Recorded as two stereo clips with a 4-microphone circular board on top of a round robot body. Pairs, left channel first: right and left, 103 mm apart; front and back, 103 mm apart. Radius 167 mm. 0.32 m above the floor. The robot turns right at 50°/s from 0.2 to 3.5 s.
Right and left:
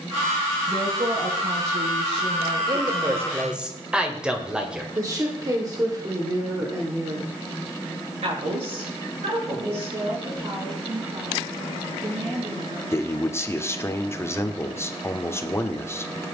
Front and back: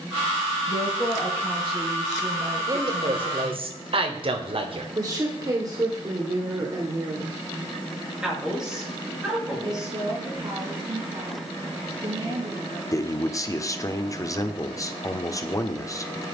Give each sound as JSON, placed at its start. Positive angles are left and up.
{"t": 0.7, "sound": "a woman speaking", "azimuth_deg": 30, "distance_m": 3.5}
{"t": 2.7, "sound": "a man speaking", "azimuth_deg": 130, "distance_m": 2.0}
{"t": 5.0, "sound": "a woman speaking", "azimuth_deg": 135, "distance_m": 2.0}
{"t": 8.2, "sound": "a woman speaking", "azimuth_deg": 95, "distance_m": 6.5}
{"t": 9.6, "sound": "a woman speaking", "azimuth_deg": 135, "distance_m": 5.5}
{"t": 12.9, "sound": "a man speaking", "azimuth_deg": -40, "distance_m": 1.4}